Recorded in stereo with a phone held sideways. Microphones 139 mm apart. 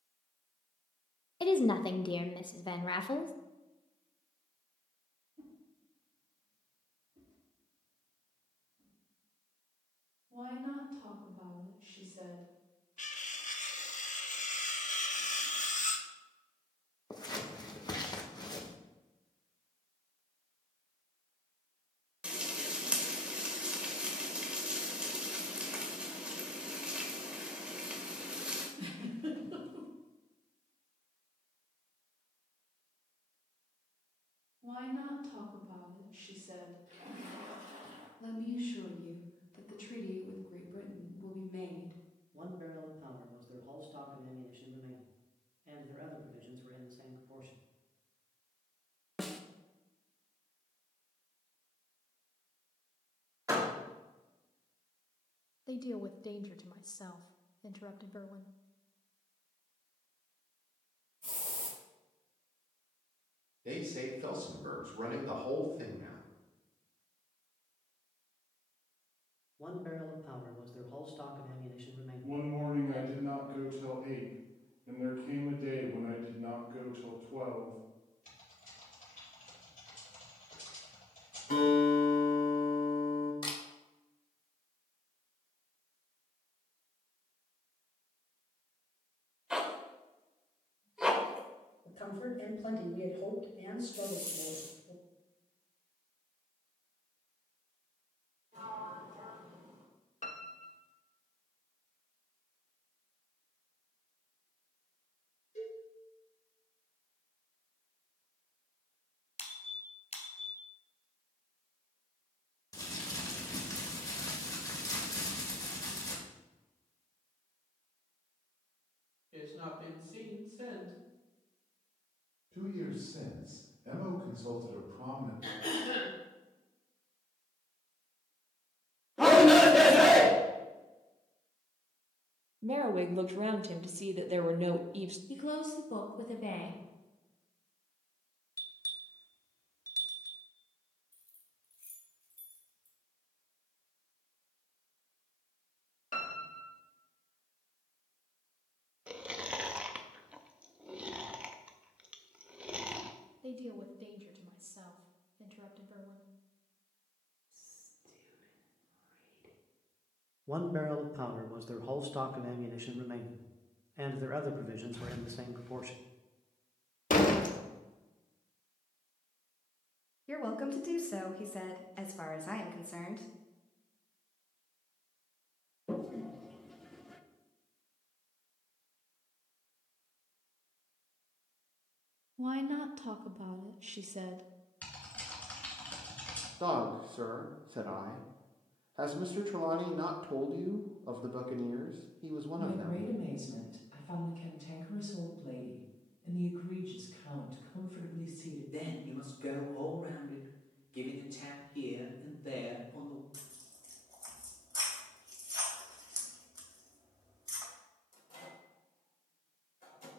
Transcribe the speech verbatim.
It is nothing, dear Missus Van Raffles. Why not talk about it? She said. Why not talk about it? She said. Let me assure you that the treaty with Great Britain will be made. One barrel of powder was their whole stock of ammunition remaining, and their other provisions were in the same proportion. They deal with danger to myself, interrupted Berwin. They say Felsenburgh's running the whole thing now. One barrel of powder was their whole stock of ammunition remaining. One morning I did not go till eight, and there came a day when I did not go till twelve. The comfort and plenty we had hoped and struggled for. It's not been seen since. Two years since, M O consulted a prominent... Merriwig looked round him to see that there were no eaves... He closed the book with a bang. They deal with danger to myself, interrupted Berwin. One barrel of powder was their whole stock of ammunition remaining, and their other provisions were in the same proportion. You're welcome to do so, he said, as far as I am concerned. Why not talk about it, she said. Dog, sir, said I. Has Mister Trelawney not told you of the Buccaneers? He was one of them. In great amazement, I found the cantankerous old lady and the egregious Count comfortably seated. Then you must go all round it, giving a tap here and there on the...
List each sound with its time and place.
1.4 s a woman speaking: 35° left (ahead or behind), 0.6 m
5.4 s a whoosh: 65° right (ahead or behind), 2.5 m
10.3 s a woman speaking: 75° right (ahead or behind), 4 m
13.0 s cutlery clinking: 65° left (ahead or behind), 0.7 m
17.1 s scissors: 30° left (ahead or behind), 1.0 m
22.2 s frying: 10° right (ahead or behind), 1.5 m
28.8 s a giggle: 45° right (ahead or behind), 1.7 m
34.6 s a woman speaking: 75° right (ahead or behind), 3 m
36.9 s a splash: 80° right, 4 m
38.2 s a woman speaking: 75° left (ahead or behind), 2 m
42.3 s a man speaking: 75° right (ahead or behind), 1.5 m
49.2 s a snare drum: centre (ahead or behind), 0.8 m
53.5 s a door slam: 25° right (ahead or behind), 1.8 m
55.7 s a woman speaking: 30° left (ahead or behind), 0.6 m
61.2 s a hiss: 70° left (ahead or behind), 3.5 m
63.6 s a man speaking: 85° right, 3 m
69.6 s a man speaking: 5° left (ahead or behind), 2.5 m
72.2 s a man speaking: 70° right (ahead or behind), 2 m
78.2 s typing on a keyboard: 75° left (ahead or behind), 4.5 m
81.5 s a guitar: 85° left, 4 m
83.4 s a camera shutter: 35° left (ahead or behind), 1.2 m
89.5 s a zipper: 5° right (ahead or behind), 1.3 m
91.8 s a woman speaking: 60° left (ahead or behind), 4.5 m
93.9 s a rattle: 80° left, 3 m
98.5 s a sliding door: 70° right (ahead or behind), 3.5 m
100.2 s a piano: 55° left (ahead or behind), 0.9 m
105.5 s a cowbell: 55° left (ahead or behind), 2 m
109.4 s a squeak: 50° left (ahead or behind), 1.6 m
112.7 s crumpling: 25° left (ahead or behind), 1.9 m
119.3 s a woman speaking: 60° right (ahead or behind), 4.5 m
122.5 s a man speaking: 80° right, 4 m
125.4 s throat clearing: 80° left, 3.5 m
129.2 s a shout: centre (ahead or behind), 1.9 m
132.6 s a woman speaking: 50° right (ahead or behind), 0.7 m
135.3 s a woman speaking: 65° left (ahead or behind), 1.3 m
138.6 s a bell: 25° left (ahead or behind), 0.6 m
141.1 s keys jangling: 85° left, 1.8 m
146.1 s a piano: 70° left (ahead or behind), 1.8 m
149.1 s chewing: 10° right (ahead or behind), 0.6 m
153.4 s a woman speaking: 45° right (ahead or behind), 1.2 m
157.5 s whispering: 80° right, 2.5 m
160.5 s a man speaking: 20° right (ahead or behind), 1.0 m
164.9 s a thud: 5° left (ahead or behind), 0.9 m
167.1 s a door slam: 75° left (ahead or behind), 1.0 m
170.3 s a woman speaking: 10° left (ahead or behind), 1.2 m
175.9 s a toilet flushing: 5° left (ahead or behind), 0.5 m
182.4 s a woman speaking: 55° right (ahead or behind), 0.6 m
184.8 s typing on a keyboard: 10° left (ahead or behind), 2 m
186.6 s a man speaking: 35° right (ahead or behind), 1.1 m
192.6 s a woman speaking: 60° left (ahead or behind), 4.5 m
198.7 s a man speaking: 75° left (ahead or behind), 3.5 m
203.3 s tearing paper: 30° right (ahead or behind), 2.5 m
208.1 s a microwave: 75° left (ahead or behind), 3 m